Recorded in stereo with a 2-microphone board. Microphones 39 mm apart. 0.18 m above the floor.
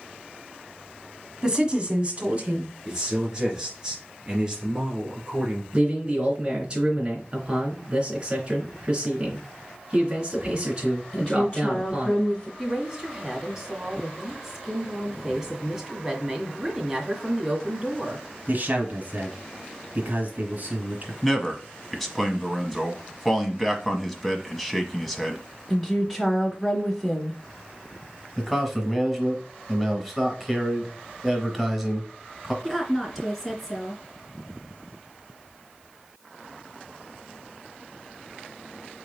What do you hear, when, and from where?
1.4 s a woman speaking: 20° right (ahead or behind), 1.3 m; by 2.8 s 40° right (ahead or behind), 1.6 m
2.9 s a man speaking: 15° right (ahead or behind), 2.5 m
5.7 s a man speaking: 20° right (ahead or behind), 2.5 m
11.1 s a woman speaking: 30° left (ahead or behind), 1.6 m
12.6 s a woman speaking: 10° right (ahead or behind), 1.6 m
18.5 s a man speaking: 50° right (ahead or behind), 1.8 m
21.2 s a man speaking: 5° left (ahead or behind), 1.1 m
25.7 s a woman speaking: 10° left (ahead or behind), 1.1 m
28.4 s a man speaking: 5° left (ahead or behind), 1.4 m
32.6 s a woman speaking: 5° left (ahead or behind), 2 m